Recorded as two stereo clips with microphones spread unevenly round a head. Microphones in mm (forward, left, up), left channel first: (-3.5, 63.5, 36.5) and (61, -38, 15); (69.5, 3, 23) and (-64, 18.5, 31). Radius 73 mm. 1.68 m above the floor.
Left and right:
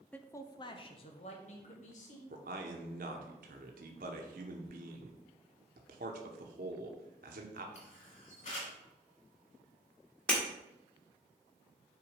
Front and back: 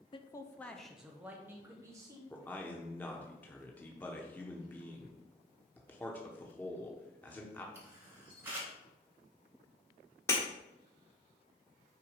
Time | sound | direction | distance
0.1 | a man speaking | 45° left | 0.7 m
2.3 | a man speaking | 85° right | 0.9 m
7.8 | a camera shutter | 100° left | 3.5 m
10.3 | breaking glass | 60° left | 1.6 m